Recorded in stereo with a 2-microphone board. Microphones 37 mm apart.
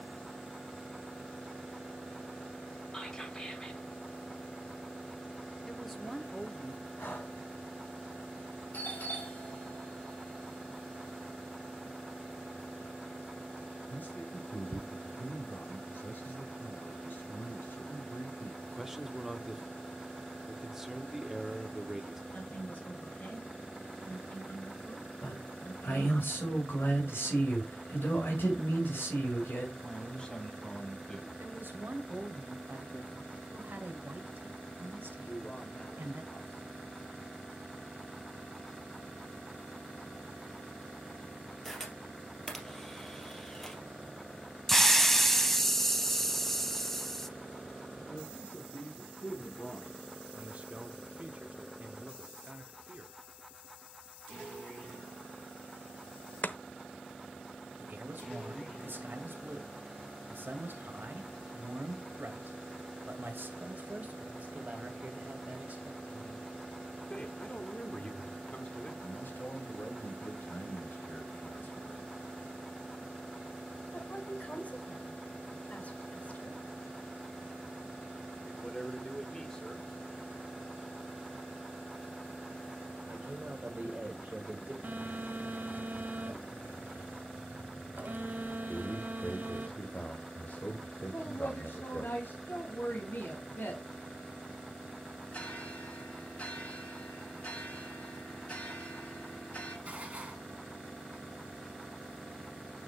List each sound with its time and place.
2.9 s whispering: 20° left (ahead or behind), 5 m
5.7 s a woman speaking: 5° left (ahead or behind), 0.8 m
7.0 s breathing: 75° left (ahead or behind), 4 m
8.7 s a doorbell: 55° left (ahead or behind), 4.5 m
13.9 s a man speaking: 55° left (ahead or behind), 5 m
18.6 s a man speaking: 10° right (ahead or behind), 0.9 m
22.3 s a woman speaking: 55° left (ahead or behind), 5 m
25.2 s a man speaking: 80° left, 5.5 m
29.8 s a man speaking: 25° left (ahead or behind), 3 m
31.4 s a woman speaking: 65° right (ahead or behind), 2 m
35.2 s a man speaking: 25° left (ahead or behind), 5.5 m
41.6 s a camera shutter: 10° left (ahead or behind), 3 m
44.7 s a hiss: 10° left (ahead or behind), 1.1 m
48.1 s a man speaking: 70° left (ahead or behind), 4.5 m
50.3 s a man speaking: 35° right (ahead or behind), 0.8 m
56.4 s chopping: 55° left (ahead or behind), 0.8 m
57.8 s a man speaking: 65° right (ahead or behind), 2.5 m
63.6 s a man speaking: 45° right (ahead or behind), 2.5 m
67.1 s a man speaking: 30° left (ahead or behind), 1.4 m
69.0 s a man speaking: 65° left (ahead or behind), 2.5 m
73.9 s a woman speaking: 40° left (ahead or behind), 2.5 m
78.3 s a man speaking: 20° left (ahead or behind), 1.6 m
83.1 s a man speaking: 40° right (ahead or behind), 1.9 m
84.8 s a phone buzzing: 55° right (ahead or behind), 1.5 m
88.7 s a man speaking: 45° left (ahead or behind), 1.6 m
91.1 s a woman speaking: 70° left (ahead or behind), 3.5 m
95.3 s a bell: 40° left (ahead or behind), 6.5 m
99.9 s dishes clattering: 35° right (ahead or behind), 2.5 m